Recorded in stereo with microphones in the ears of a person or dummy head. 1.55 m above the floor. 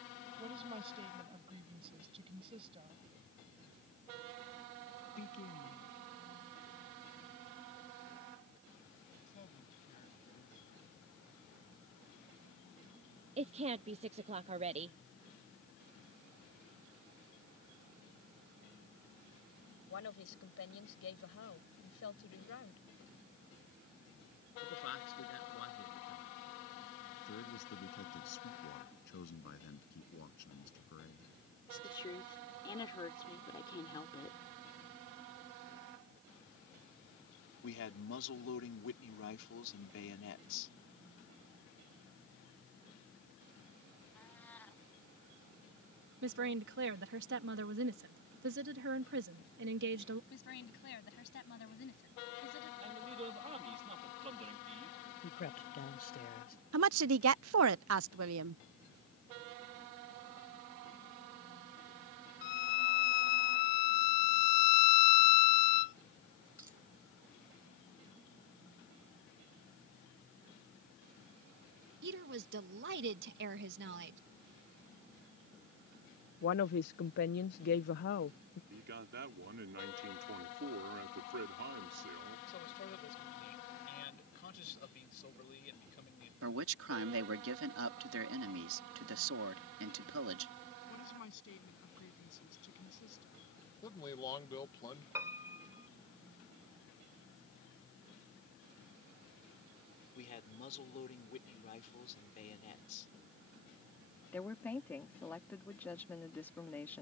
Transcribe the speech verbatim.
What is my statement of grievances to consist of? Begin. It can't be six o'clock already. One of his companions gave a howl and fell to the ground. The fox did not want him to come. Third was the detective Sweetwater, chosen by them to keep watch on Mister Gray. It's the truth, and it hurts me, but I can't help it. We had muzzle-loading Whitney rifles and bayonets. Miss Vrain declared that her stepmother was innocent, visited her in prison, and engaged a... Miss Vrain declared that her stepmother was innocent, visited... I'm the leader of armies, not a plundering thief. He crept downstairs. How much did he get for it? Asked William. Peter was delighted to air his knowledge. One of his companions gave a howl. He got that one in nineteen twenty-four at the Fred Himes sale. So his toilet was complete, and conscious of being soberly and becoming the... For which crime they were given up to their enemies, to the sword, and to pillage. What is my statement of grievances to consist of? Suddenly Longbill plunged... We had muzzle-loading Whitney rifles and bayonets. There were paintings selected with judgment and discrimination.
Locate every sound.
0.4 s a woman speaking: 30° right (ahead or behind)
5.2 s a woman speaking: 45° left (ahead or behind)
9.3 s a man speaking: 45° left (ahead or behind)
13.4 s a woman speaking: 35° right (ahead or behind)
19.9 s a woman speaking: 75° left (ahead or behind)
24.6 s a man speaking: 85° left
27.1 s a man speaking: 65° left (ahead or behind)
31.7 s a woman speaking: 25° left (ahead or behind)
37.6 s a man speaking: 75° left (ahead or behind)
44.1 s a cat meowing: 10° left (ahead or behind)
46.2 s a woman speaking: 65° right (ahead or behind)
50.3 s a woman speaking: 65° left (ahead or behind)
52.8 s a man speaking: 35° right (ahead or behind)
55.2 s a man speaking: 45° left (ahead or behind)
56.7 s a woman speaking: 80° right
62.4 s a violin: 55° left (ahead or behind)
66.6 s a dropped coin: 15° right (ahead or behind)
72.0 s a woman speaking: 65° right (ahead or behind)
76.4 s a woman speaking: 60° left (ahead or behind)
78.7 s a man speaking: 60° right (ahead or behind)
82.5 s a man speaking: 55° left (ahead or behind)
86.4 s a man speaking: 80° right
90.9 s a woman speaking: 75° left (ahead or behind)
93.8 s a man speaking: 20° left (ahead or behind)
95.2 s a piano: 10° right (ahead or behind)
100.2 s a man speaking: 40° left (ahead or behind)
104.3 s a woman speaking: 10° left (ahead or behind)